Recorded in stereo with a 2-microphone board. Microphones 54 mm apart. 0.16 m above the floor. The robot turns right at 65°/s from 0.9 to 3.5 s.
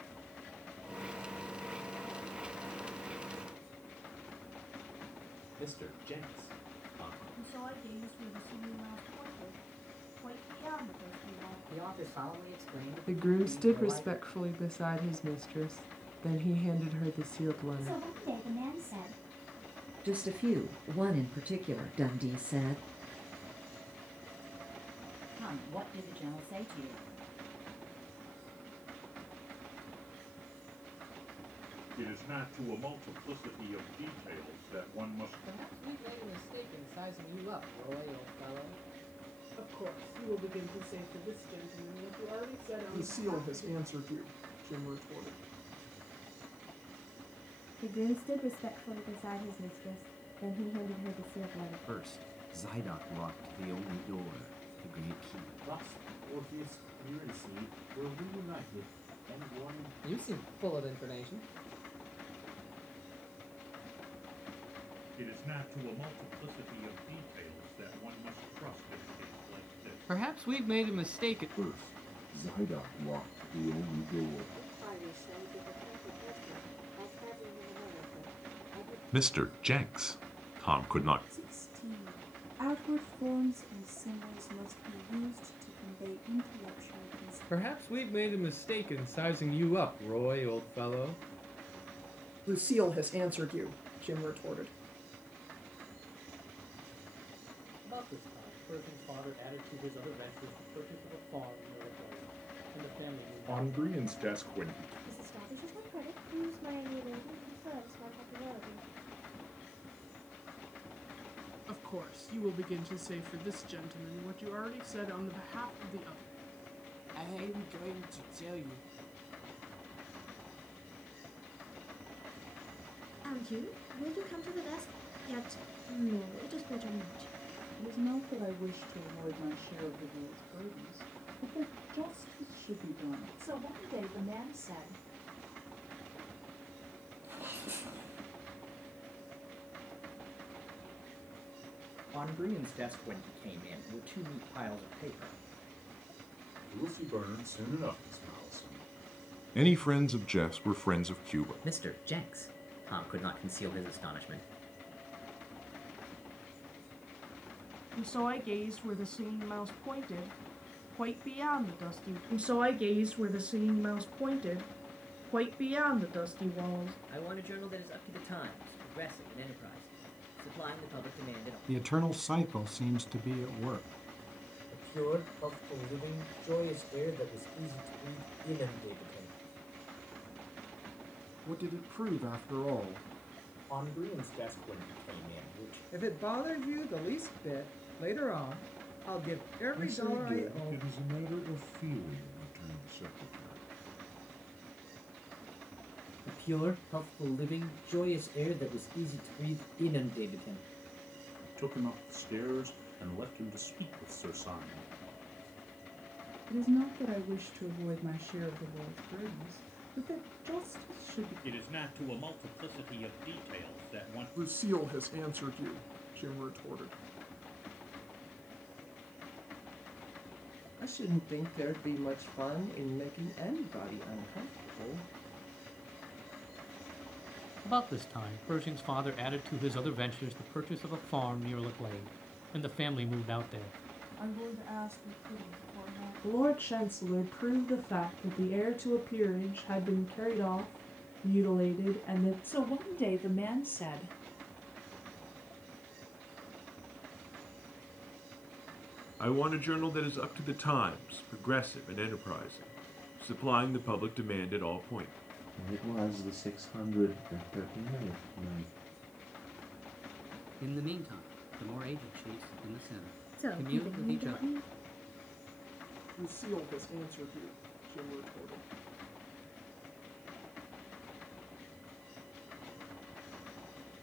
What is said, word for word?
Mister Jenks. And so I gazed through the scene last quarter, quite beyond the festival. The author solemnly explained. The groom stood respectfully beside his mistress. Then he handed her the sealed letter. So one day the man said, "Just a few, one in particular," Dundee said. Come, what did the general say to you? It is not to a multiplicity of details that one must... Perhaps we've made a mistake in sizing you up, Roy, old fellow. Of course, you will begin to say to this gentleman what you already said on... The seal has answered you, Jim retorted. The groom stood respectfully beside his mistress. Then he handed her the sealed letter. First, Zydok walked to the only door, the great key. Thus, Orpheus, Eurydice were reunited and one... You seem full of information. It is not to a multiplicity of details that one must trust in things like this. Perhaps we've made a mistake at first. Zydok walked the only door. Mister Jenks. Tom could not. sixteen. Outward forms and symbols must be used to convey intellectual concepts. Perhaps we've made a mistake in sizing you up, Roy, old fellow. Lucille has answered you, Jim retorted. About this time, Pershing's father added to his other ventures the purchase of a farm near the place, and the family moved on Brienne's desk when he... Missus Scott, this is my credit. Who's my new lady? Confirms my popularity. Of course, you will begin to say for this gentleman what you already said on the behalf of the other. I am going to tell you. And you? Will you come to the desk? Yet, no, it is better not. It is not that I wish to avoid my share of the world's burdens, but that justice should be done. So one day the man said, on Brienne's desk when he came in were two neat piles of paper. You will see Bernard soon enough, Miss Malison. Any friends of Jeff's were friends of Cuba. Mister Jenks. Tom could not conceal his astonishment. And so I gazed where the Singing Mouse pointed, quite beyond the dusty... And so I gazed where the Singing Mouse pointed, quite beyond the dusty walls. I want a journal that is up to the times, progressive and enterprising, supplying the public demand at all. The eternal cycle seems to be at work. A pure, healthful living, joyous air that was easy to breathe inundated him. What did it prove after all? On Brienne's desk when he came in, which... If it bothers you the least bit, later on, I'll give every dollar I owe. It is a matter of feeling, returned the secretary. A pure, healthful living, joyous air that was easy to breathe inundated him. Took him up the stairs and left him to speak with Sir Simon. It is not that I wish to avoid my share of the world's burdens, but that justice should be... It is not to a multiplicity of details that one... Lucille has answered you, Jim retorted. I shouldn't think there'd be much fun in making anybody uncomfortable. About this time, Pershing's father added to his other ventures the purchase of a farm near Laclede, and the family moved out there. I'm going to ask you please for that. The Lord Chancellor proved the fact that the heir to a peerage had been carried off, mutilated, and that... So one day the man said... I want a journal that is up to the times, progressive and enterprising, supplying the public demand at all points. It was the six hundred thirty-ninth night. In the meantime, the more aged chiefs in the center so, commune with each other. Lucille has answered you, Jim retorted.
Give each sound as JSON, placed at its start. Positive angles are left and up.
{"t": 5.6, "sound": "a man speaking", "side_deg": 50, "distance_m": 4.5}
{"t": 7.3, "sound": "a woman speaking", "side_deg": 35, "distance_m": 5.5}
{"t": 11.7, "sound": "a man speaking", "side_deg": -75, "distance_m": 7.0}
{"t": 13.1, "sound": "a woman speaking", "side_deg": 15, "distance_m": 1.6}
{"t": 17.8, "sound": "a woman speaking", "side_deg": -50, "distance_m": 4.5}
{"t": 20.0, "sound": "a woman speaking", "side_deg": -30, "distance_m": 2.5}
{"t": 25.4, "sound": "a woman speaking", "side_deg": -35, "distance_m": 4.0}
{"t": 32.0, "sound": "a man speaking", "side_deg": -65, "distance_m": 6.5}
{"t": 35.5, "sound": "a man speaking", "side_deg": -75, "distance_m": 4.5}
{"t": 39.6, "sound": "a woman speaking", "side_deg": -45, "distance_m": 4.0}
{"t": 42.9, "sound": "a woman speaking", "side_deg": -80, "distance_m": 7.0}
{"t": 47.8, "sound": "a woman speaking", "side_deg": 40, "distance_m": 1.4}
{"t": 51.9, "sound": "a man speaking", "side_deg": 10, "distance_m": 1.7}
{"t": 55.6, "sound": "a man speaking", "side_deg": -70, "distance_m": 6.0}
{"t": 60.0, "sound": "a man speaking", "side_deg": 30, "distance_m": 4.0}
{"t": 65.2, "sound": "a man speaking", "side_deg": -55, "distance_m": 3.0}
{"t": 70.1, "sound": "a man speaking", "side_deg": -25, "distance_m": 1.2}
{"t": 71.6, "sound": "a man speaking", "side_deg": 45, "distance_m": 5.0}
{"t": 74.5, "sound": "a woman speaking", "side_deg": -70, "distance_m": 8.5}
{"t": 79.1, "sound": "a man speaking", "side_deg": -15, "distance_m": 1.1}
{"t": 81.3, "sound": "a woman speaking", "side_deg": -75, "distance_m": 7.5}
{"t": 87.5, "sound": "a man speaking", "side_deg": 50, "distance_m": 2.5}
{"t": 92.5, "sound": "a woman speaking", "side_deg": -35, "distance_m": 2.5}
{"t": 97.8, "sound": "a man speaking", "side_deg": -75, "distance_m": 4.5}
{"t": 103.5, "sound": "a man speaking", "side_deg": -20, "distance_m": 3.5}
{"t": 105.1, "sound": "a woman speaking", "side_deg": -60, "distance_m": 3.5}
{"t": 111.7, "sound": "a woman speaking", "side_deg": -5, "distance_m": 2.0}
{"t": 117.2, "sound": "a man speaking", "side_deg": -10, "distance_m": 1.3}
{"t": 123.2, "sound": "a woman speaking", "side_deg": 15, "distance_m": 2.0}
{"t": 127.8, "sound": "a woman speaking", "side_deg": -80, "distance_m": 6.0}
{"t": 133.4, "sound": "a woman speaking", "side_deg": -65, "distance_m": 6.0}
{"t": 137.2, "sound": "a sneeze", "side_deg": -55, "distance_m": 4.0}
{"t": 142.1, "sound": "a man speaking", "side_deg": -30, "distance_m": 3.0}
{"t": 146.7, "sound": "a man speaking", "side_deg": -70, "distance_m": 8.5}
{"t": 149.6, "sound": "a man speaking", "side_deg": 10, "distance_m": 1.0}
{"t": 151.6, "sound": "a man speaking", "side_deg": 50, "distance_m": 2.5}
{"t": 158.0, "sound": "a woman speaking", "side_deg": 20, "distance_m": 1.0}
{"t": 162.3, "sound": "a woman speaking", "side_deg": -25, "distance_m": 2.5}
{"t": 167.1, "sound": "a man speaking", "side_deg": 45, "distance_m": 3.0}
{"t": 171.7, "sound": "a man speaking", "side_deg": -5, "distance_m": 1.1}
{"t": 174.7, "sound": "a man speaking", "side_deg": 70, "distance_m": 5.0}
{"t": 181.5, "sound": "a man speaking", "side_deg": -40, "distance_m": 1.6}
{"t": 183.7, "sound": "a man speaking", "side_deg": 45, "distance_m": 6.0}
{"t": 185.9, "sound": "a woman speaking", "side_deg": 50, "distance_m": 2.0}
{"t": 189.8, "sound": "a man speaking", "side_deg": -60, "distance_m": 3.0}
{"t": 196.3, "sound": "a man speaking", "side_deg": 60, "distance_m": 3.5}
{"t": 201.4, "sound": "a man speaking", "side_deg": -70, "distance_m": 4.0}
{"t": 206.5, "sound": "a woman speaking", "side_deg": -60, "distance_m": 3.0}
{"t": 211.4, "sound": "a man speaking", "side_deg": 40, "distance_m": 2.5}
{"t": 214.4, "sound": "a woman speaking", "side_deg": -45, "distance_m": 1.6}
{"t": 220.8, "sound": "a woman speaking", "side_deg": 65, "distance_m": 3.5}
{"t": 227.7, "sound": "a man speaking", "side_deg": 15, "distance_m": 1.0}
{"t": 234.2, "sound": "a woman speaking", "side_deg": -60, "distance_m": 5.5}
{"t": 236.2, "sound": "a woman speaking", "side_deg": 45, "distance_m": 2.0}
{"t": 242.4, "sound": "a woman speaking", "side_deg": 40, "distance_m": 4.0}
{"t": 249.2, "sound": "a man speaking", "side_deg": 40, "distance_m": 1.6}
{"t": 255.6, "sound": "a man speaking", "side_deg": 35, "distance_m": 3.0}
{"t": 260.6, "sound": "a man speaking", "side_deg": -30, "distance_m": 1.8}
{"t": 263.4, "sound": "a woman speaking", "side_deg": 30, "distance_m": 1.8}
{"t": 266.2, "sound": "a woman speaking", "side_deg": 50, "distance_m": 4.5}